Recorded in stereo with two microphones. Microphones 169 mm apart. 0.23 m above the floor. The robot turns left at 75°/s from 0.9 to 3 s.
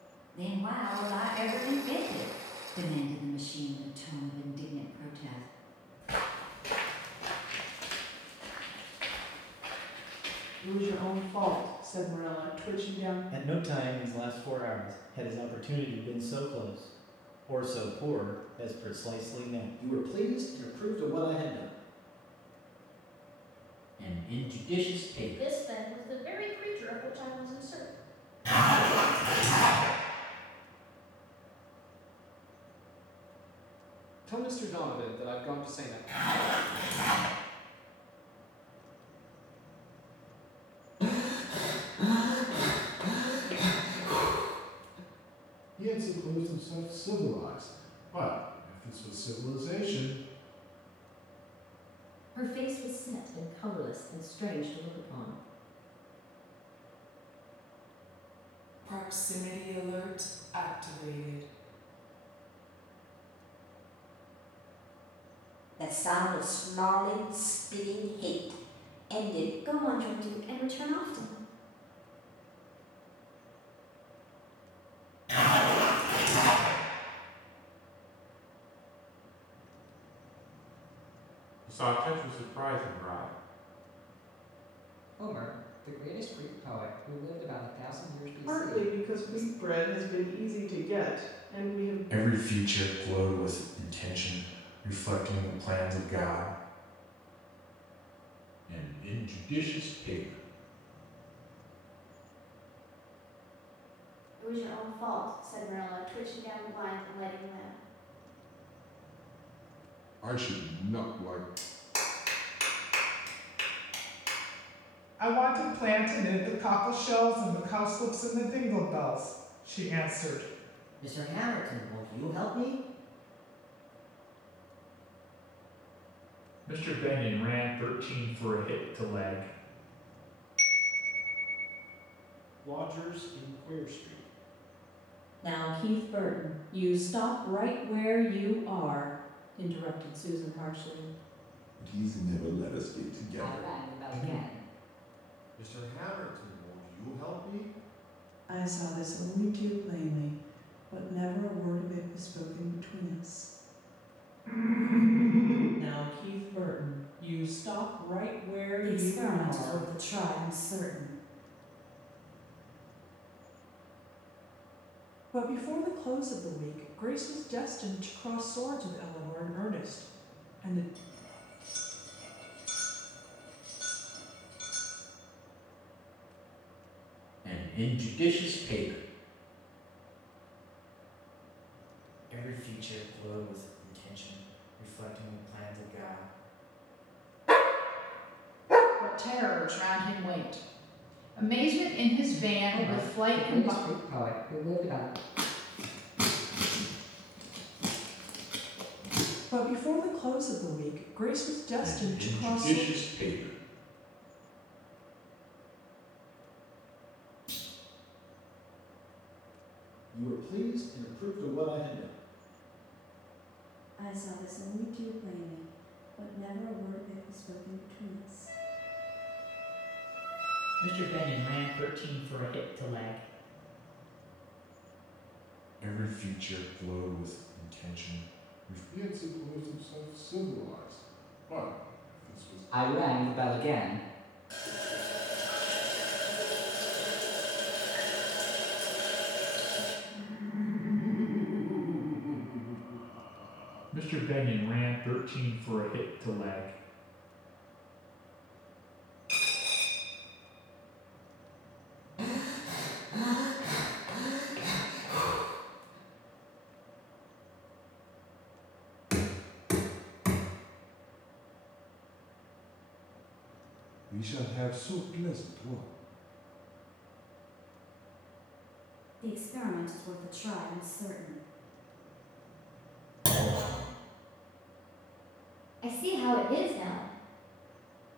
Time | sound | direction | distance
0.3 | a woman speaking | 125° right | 1.8 m
6.0 | footsteps | 80° left | 1.0 m
10.6 | a woman speaking | 45° left (ahead or behind) | 1.7 m
13.3 | a man speaking | 30° right (ahead or behind) | 1.1 m
19.8 | a man speaking | 5° left (ahead or behind) | 1.3 m
24.0 | a man speaking | 30° left (ahead or behind) | 1.8 m
25.4 | a woman speaking | 15° right (ahead or behind) | 1.1 m
28.4 | a zipper | 20° left (ahead or behind) | 1.6 m
34.3 | a man speaking | 5° left (ahead or behind) | 1.1 m
36.1 | a zipper | 10° left (ahead or behind) | 0.8 m
41.0 | breathing | 35° left (ahead or behind) | 1.2 m
45.8 | a man speaking | 10° left (ahead or behind) | 1.9 m
52.4 | a woman speaking | 30° left (ahead or behind) | 1.8 m
58.9 | a woman speaking | 35° right (ahead or behind) | 1.4 m
65.8 | a woman speaking | 30° left (ahead or behind) | 1.0 m
69.7 | a woman speaking | 30° right (ahead or behind) | 1.1 m
75.3 | a zipper | 45° left (ahead or behind) | 0.9 m
81.7 | a man speaking | 5° left (ahead or behind) | 1.6 m
85.2 | a man speaking | 30° right (ahead or behind) | 1.1 m
88.5 | a woman speaking | 30° right (ahead or behind) | 1.9 m
92.1 | a man speaking | 25° right (ahead or behind) | 1.3 m
98.7 | a man speaking | 35° left (ahead or behind) | 2.0 m
104.4 | a woman speaking | 25° left (ahead or behind) | 1.3 m
110.2 | a man speaking | centre (ahead or behind) | 1.2 m
111.6 | a clap | 40° left (ahead or behind) | 1.3 m
115.2 | a woman speaking | 15° right (ahead or behind) | 1.0 m
121.0 | a man speaking | 25° right (ahead or behind) | 1.6 m
126.7 | a man speaking | 10° left (ahead or behind) | 1.6 m
130.6 | a chime | 50° right (ahead or behind) | 0.8 m
132.6 | a man speaking | 30° right (ahead or behind) | 1.8 m
135.4 | a woman speaking | 25° left (ahead or behind) | 1.0 m
141.8 | a man speaking | 30° left (ahead or behind) | 1.3 m
143.4 | a man speaking | centre (ahead or behind) | 1.7 m
145.6 | a man speaking | 15° left (ahead or behind) | 1.4 m
148.5 | a woman speaking | 20° right (ahead or behind) | 1.2 m
154.5 | laughter | 15° right (ahead or behind) | 1.4 m
155.8 | a woman speaking | 25° right (ahead or behind) | 1.4 m
158.8 | a woman speaking | 15° right (ahead or behind) | 1.0 m
165.3 | a woman speaking | 10° left (ahead or behind) | 1.0 m
170.9 | cutlery clinking | 30° left (ahead or behind) | 0.9 m
177.4 | a man speaking | 10° left (ahead or behind) | 1.6 m
182.3 | a man speaking | 45° left (ahead or behind) | 1.4 m
187.5 | a dog barking | 5° left (ahead or behind) | 0.6 m
189.0 | a woman speaking | 25° right (ahead or behind) | 1.4 m
192.7 | a man speaking | 20° right (ahead or behind) | 2.0 m
195.2 | scissors | 10° right (ahead or behind) | 0.5 m
199.5 | a woman speaking | 10° right (ahead or behind) | 1.0 m
201.8 | a man speaking | 40° left (ahead or behind) | 1.3 m
207.5 | a clunk | 25° left (ahead or behind) | 0.8 m
210.1 | a man speaking | 20° right (ahead or behind) | 1.9 m
214.0 | a woman speaking | 15° right (ahead or behind) | 1.5 m
218.4 | a flute | 40° left (ahead or behind) | 1.9 m
220.8 | a man speaking | 45° left (ahead or behind) | 1.7 m
225.8 | a man speaking | 40° right (ahead or behind) | 1.2 m
228.9 | a man speaking | 10° left (ahead or behind) | 0.9 m
232.7 | a man speaking | 30° left (ahead or behind) | 1.6 m
234.5 | a running tap | 20° left (ahead or behind) | 0.7 m
240.0 | laughter | 15° right (ahead or behind) | 1.5 m
243.9 | a man speaking | 30° left (ahead or behind) | 1.9 m
249.3 | a dropped coin | 10° right (ahead or behind) | 1.8 m
252.2 | breathing | 35° right (ahead or behind) | 1.1 m
259.1 | knocking | centre (ahead or behind) | 1.4 m
264.1 | a man speaking | centre (ahead or behind) | 1.6 m
269.2 | a woman speaking | 25° left (ahead or behind) | 1.6 m
273.2 | a clunk | 25° right (ahead or behind) | 0.5 m
275.8 | a woman speaking | 25° left (ahead or behind) | 1.1 m